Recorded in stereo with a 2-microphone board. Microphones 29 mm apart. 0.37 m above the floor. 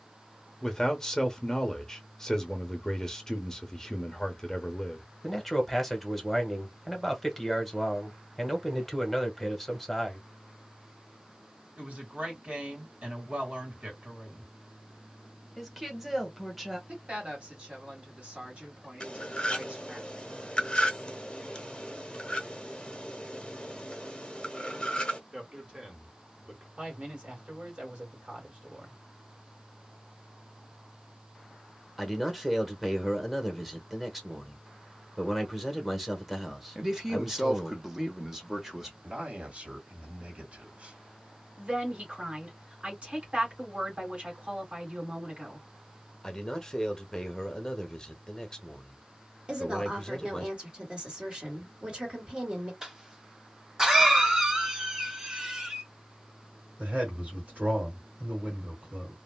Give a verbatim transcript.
Without self-knowledge, says one of the greatest students of the human heart that ever lived. The natural passage was winding, and about fifty yards long, and opened into another pit of some size. It was a great game and a well-earned victory. His kid's ill, poor chap. Pick that up, said Chauvelin to the sergeant, pointing to the white scrap. Chapter ten. The... Five minutes afterwards, I was at the cottage door. I did not fail to pay her another visit the next morning, but when I presented myself at the house... And if he himself told... could believe in his virtuous... And I answer in the negative. Then, he cried, I take back the word by which I qualified you a moment ago. I did not fail to pay her another visit the next morning. Isabel offered no my... answer to this assertion, which her companion made. The head was withdrawn, and the window closed.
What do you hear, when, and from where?
0.6 s a man speaking: 15° left (ahead or behind), 0.9 m
5.2 s a man speaking: 5° left (ahead or behind), 1.0 m
11.8 s a woman speaking: 45° right (ahead or behind), 1.9 m
15.6 s a woman speaking: 5° right (ahead or behind), 1.2 m
16.9 s a woman speaking: 45° right (ahead or behind), 2 m
19.0 s cutlery clinking: 30° left (ahead or behind), 0.9 m
25.3 s a man speaking: 30° right (ahead or behind), 1.4 m
26.8 s a man speaking: 40° right (ahead or behind), 2.5 m
32.0 s a man speaking: centre (ahead or behind), 1.0 m
36.8 s a man speaking: 15° right (ahead or behind), 0.9 m
39.0 s a man speaking: 45° right (ahead or behind), 1.5 m
41.6 s a woman speaking: 45° right (ahead or behind), 2 m
46.2 s a man speaking: 20° left (ahead or behind), 0.8 m
49.5 s a woman speaking: 35° right (ahead or behind), 1.6 m
52.8 s a cough: 20° right (ahead or behind), 0.9 m
56.8 s a man speaking: 50° right (ahead or behind), 1.7 m